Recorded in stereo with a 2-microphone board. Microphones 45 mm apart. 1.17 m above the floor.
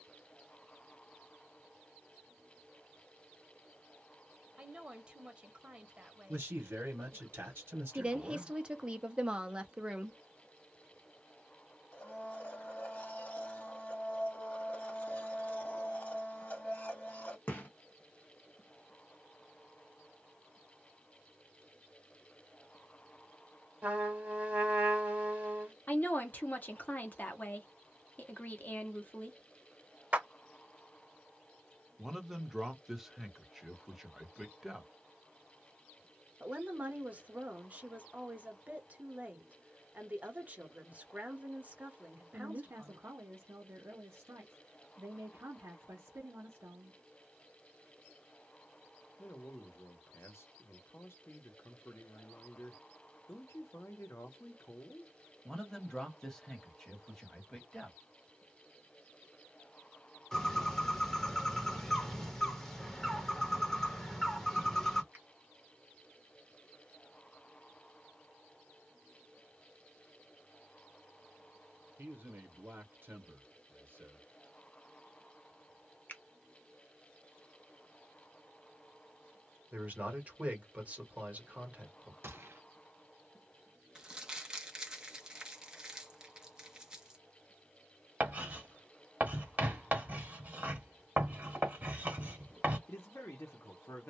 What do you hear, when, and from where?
4.6 s a woman speaking: 25° right (ahead or behind), 0.7 m
6.3 s a man speaking: 60° right (ahead or behind), 0.9 m
8.0 s a woman speaking: 25° right (ahead or behind), 0.6 m
11.9 s a blender: 40° left (ahead or behind), 1.3 m
17.5 s a gunshot: 45° left (ahead or behind), 1.2 m
23.8 s a trumpet: 35° right (ahead or behind), 1.1 m
25.9 s a woman speaking: 45° left (ahead or behind), 0.7 m
30.1 s a clap: 35° right (ahead or behind), 1.1 m
32.0 s a man speaking: 5° right (ahead or behind), 0.8 m
36.4 s a woman speaking: 40° right (ahead or behind), 0.9 m
42.3 s a woman speaking: 90° right, 0.6 m
49.2 s a man speaking: 75° left (ahead or behind), 0.7 m
55.5 s a man speaking: 15° left (ahead or behind), 1.2 m
60.3 s a bird: 10° left (ahead or behind), 0.9 m
65.1 s a finger snap: 40° right (ahead or behind), 1.0 m
72.0 s a man speaking: 50° right (ahead or behind), 0.9 m
76.1 s a finger snap: 45° left (ahead or behind), 0.6 m
79.7 s a man speaking: 35° right (ahead or behind), 1.0 m
82.2 s a gunshot: 70° right (ahead or behind), 0.6 m
84.0 s crumpling: 20° right (ahead or behind), 0.6 m
88.2 s writing: 40° right (ahead or behind), 1.2 m
92.9 s a man speaking: 90° left, 0.6 m